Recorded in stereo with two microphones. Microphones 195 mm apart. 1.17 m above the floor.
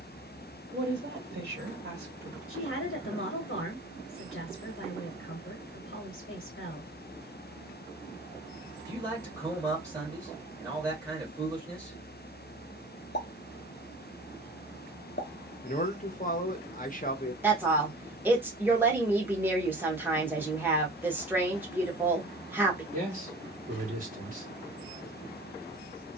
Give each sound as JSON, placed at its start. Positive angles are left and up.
{"t": 0.7, "sound": "a woman speaking", "side_deg": -55, "distance_m": 1.7}
{"t": 2.5, "sound": "a woman speaking", "side_deg": 80, "distance_m": 1.0}
{"t": 8.9, "sound": "a man speaking", "side_deg": -15, "distance_m": 1.5}
{"t": 13.1, "sound": "a pop", "side_deg": 60, "distance_m": 0.7}
{"t": 15.6, "sound": "a man speaking", "side_deg": 40, "distance_m": 0.8}
{"t": 17.4, "sound": "a woman speaking", "side_deg": -10, "distance_m": 1.1}
{"t": 22.9, "sound": "a man speaking", "side_deg": -40, "distance_m": 1.6}